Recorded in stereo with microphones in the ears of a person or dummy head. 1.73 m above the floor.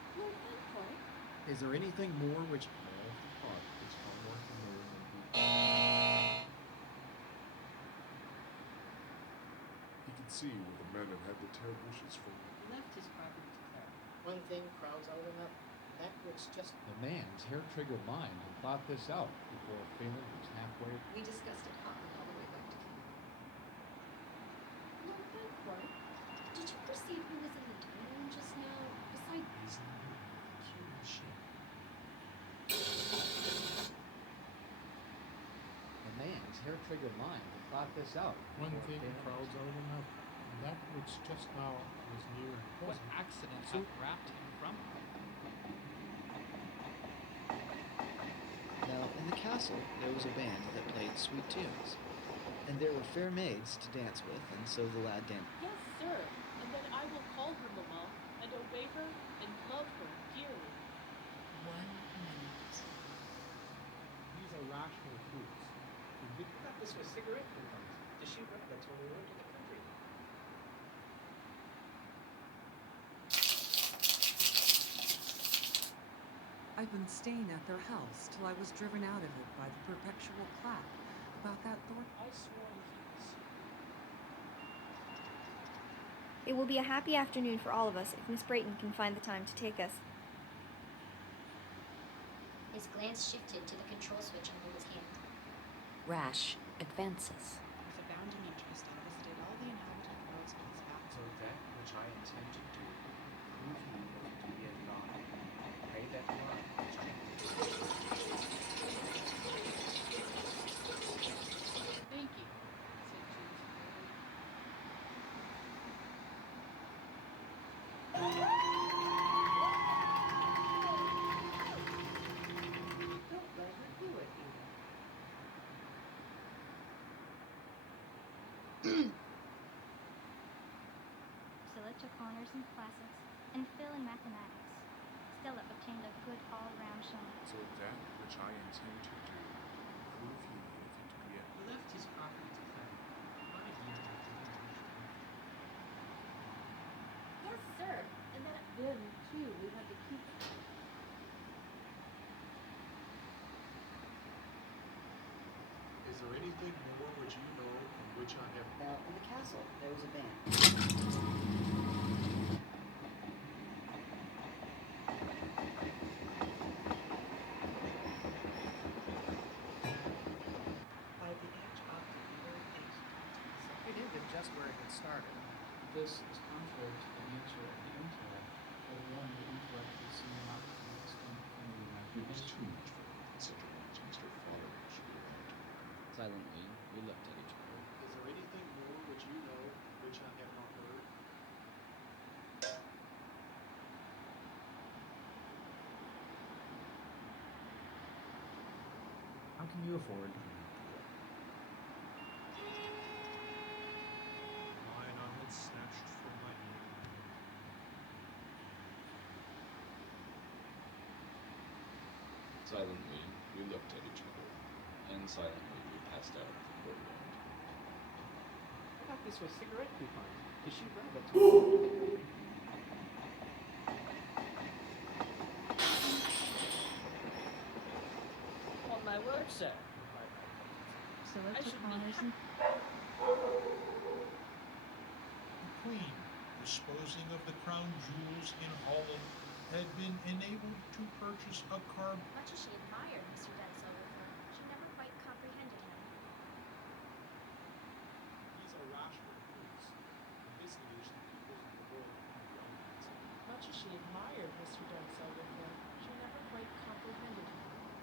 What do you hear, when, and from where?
0.1 s a woman speaking: 40° left (ahead or behind), 1.3 m
1.5 s a man speaking: 60° left (ahead or behind), 0.5 m
2.8 s a man speaking: 65° left (ahead or behind), 0.8 m
5.3 s a buzzer: 20° right (ahead or behind), 0.6 m
10.1 s a man speaking: 45° left (ahead or behind), 0.8 m
12.6 s a man speaking: 55° left (ahead or behind), 1.2 m
14.2 s a man speaking: 60° right (ahead or behind), 3.5 m
16.9 s a man speaking: 35° left (ahead or behind), 0.6 m
21.1 s a woman speaking: 55° right (ahead or behind), 4 m
25.0 s a woman speaking: 55° right (ahead or behind), 3 m
29.5 s a man speaking: 70° right (ahead or behind), 3.5 m
32.7 s boiling: 35° right (ahead or behind), 3.5 m
36.0 s a man speaking: 50° right (ahead or behind), 0.8 m
38.6 s a man speaking: 30° left (ahead or behind), 0.6 m
42.9 s a man speaking: 40° left (ahead or behind), 0.6 m
48.9 s a man speaking: 45° left (ahead or behind), 0.6 m
55.6 s a woman speaking: 30° left (ahead or behind), 1.4 m
61.5 s a woman speaking: 5° left (ahead or behind), 2.5 m
64.3 s a man speaking: 5° right (ahead or behind), 0.7 m
66.5 s a man speaking: 60° right (ahead or behind), 4.5 m
73.3 s crumpling: 30° right (ahead or behind), 2.5 m
76.8 s a woman speaking: 60° right (ahead or behind), 0.6 m
82.2 s a woman speaking: 45° right (ahead or behind), 3.5 m
86.5 s a woman speaking: 15° left (ahead or behind), 0.6 m
92.7 s a woman speaking: 90° right, 3 m
96.1 s a woman speaking: centre (ahead or behind), 0.6 m
97.9 s a woman speaking: 65° right (ahead or behind), 1.2 m
101.1 s a man speaking: 65° right (ahead or behind), 4.5 m
107.4 s dripping: 60° right (ahead or behind), 4 m
112.1 s a woman speaking: 25° right (ahead or behind), 1.8 m
118.1 s a clap: 15° right (ahead or behind), 3.5 m
123.3 s a woman speaking: 70° right (ahead or behind), 1.7 m
128.8 s throat clearing: 70° right (ahead or behind), 0.7 m
131.7 s a woman speaking: 5° right (ahead or behind), 0.5 m
137.5 s a man speaking: 55° right (ahead or behind), 1.0 m
141.6 s a man speaking: 75° right (ahead or behind), 3.5 m
147.4 s a woman speaking: 15° right (ahead or behind), 3 m
148.7 s a woman speaking: 20° right (ahead or behind), 0.8 m
150.4 s an explosion: 65° right (ahead or behind), 2.5 m
156.0 s a man speaking: 75° right (ahead or behind), 3 m
158.8 s a man speaking: 20° right (ahead or behind), 3 m
160.5 s a splash: 35° left (ahead or behind), 0.9 m
165.2 s knocking: 55° left (ahead or behind), 1.9 m
169.8 s a thud: 20° left (ahead or behind), 1.4 m
171.2 s a man speaking: 60° right (ahead or behind), 3.5 m
173.8 s a man speaking: 50° left (ahead or behind), 1.0 m
175.8 s a man speaking: 25° right (ahead or behind), 3 m
182.1 s a man speaking: 70° right (ahead or behind), 2.5 m
186.1 s a man speaking: 45° right (ahead or behind), 0.5 m
188.0 s a man speaking: 40° right (ahead or behind), 3.5 m
192.6 s a cowbell: 60° right (ahead or behind), 0.8 m
199.6 s a man speaking: 15° left (ahead or behind), 0.6 m
202.5 s a violin: 35° right (ahead or behind), 2.5 m
204.8 s a man speaking: 65° right (ahead or behind), 1.4 m
207.0 s a cupboard door: 80° left, 0.7 m
212.7 s a man speaking: 55° right (ahead or behind), 2.5 m
219.0 s a man speaking: centre (ahead or behind), 1.0 m
221.3 s a shout: 10° right (ahead or behind), 1.5 m
225.8 s breaking glass: 15° right (ahead or behind), 1.4 m
228.9 s a man speaking: 25° left (ahead or behind), 0.9 m
231.2 s a woman speaking: 65° right (ahead or behind), 0.6 m
232.6 s a dog barking: 30° right (ahead or behind), 1.3 m
235.6 s a man speaking: 80° left, 1.6 m
242.3 s a woman speaking: 80° right, 1.6 m
248.5 s a man speaking: 50° right (ahead or behind), 2 m
253.5 s a woman speaking: 30° right (ahead or behind), 1.5 m